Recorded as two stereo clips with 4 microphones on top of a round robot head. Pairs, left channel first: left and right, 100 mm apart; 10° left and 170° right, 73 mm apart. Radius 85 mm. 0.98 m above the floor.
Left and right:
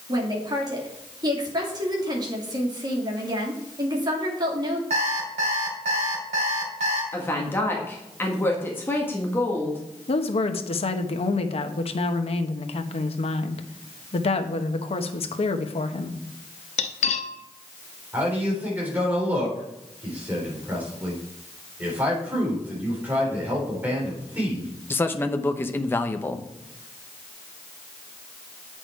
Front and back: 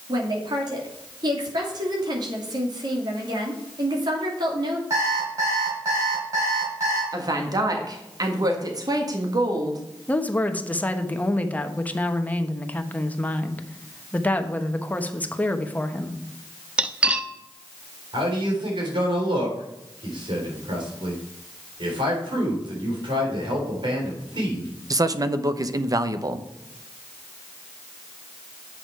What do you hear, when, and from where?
0.1 s a woman speaking: 140° right, 2.5 m
4.9 s an alarm clock: 110° right, 3 m
7.1 s a woman speaking: 160° left, 1.7 m
10.1 s a woman speaking: 80° left, 1.2 m
16.8 s cutlery clinking: 115° left, 0.6 m
18.1 s a man speaking: 165° right, 4 m
24.9 s a man speaking: 160° left, 0.8 m